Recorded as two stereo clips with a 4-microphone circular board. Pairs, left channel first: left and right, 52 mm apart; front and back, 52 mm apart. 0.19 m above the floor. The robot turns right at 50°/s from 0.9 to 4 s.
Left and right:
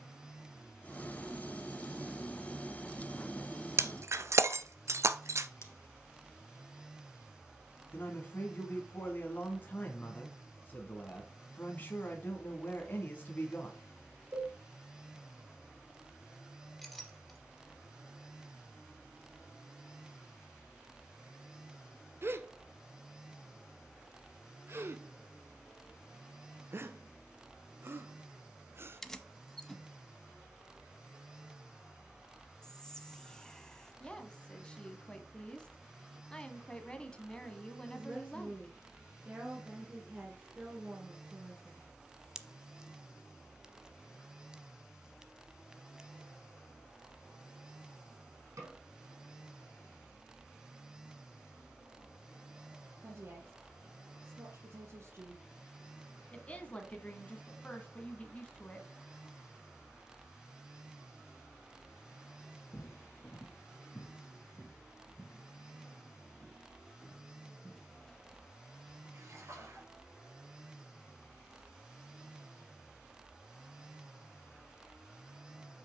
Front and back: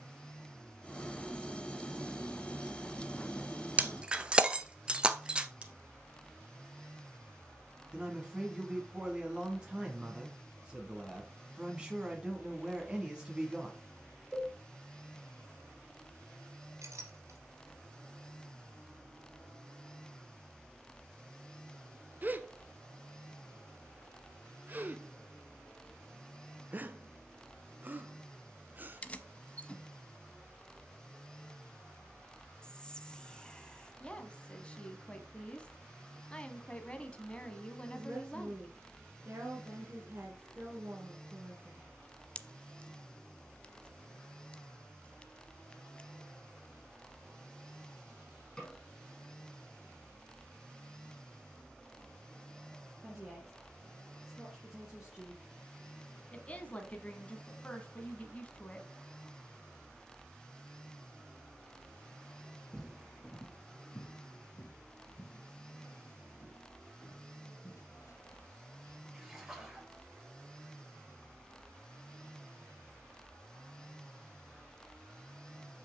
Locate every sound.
3.8 s breaking glass: 120° right, 0.8 m; by 5.5 s 110° right, 0.8 m
5.6 s scissors: 110° left, 2 m
7.9 s a man speaking: 115° left, 1.9 m
14.3 s a cowbell: 100° right, 3 m
16.8 s a clink: straight behind, 2.5 m
22.2 s a gasp: 125° right, 0.8 m
29.0 s keys jangling: 25° left, 0.7 m
32.6 s whispering: 35° left, 1.0 m
34.0 s a woman speaking: 40° left, 1.4 m
37.9 s a woman speaking: 145° right, 1.9 m
42.4 s a pop: 30° right, 0.8 m
48.6 s a snare drum: 75° right, 4.5 m
53.0 s a woman speaking: 95° right, 2.5 m
56.3 s a woman speaking: 45° left, 1.5 m
62.7 s footsteps: 100° left, 0.6 m; by 69.0 s 10° left, 3 m
69.1 s a splash: 100° right, 3.5 m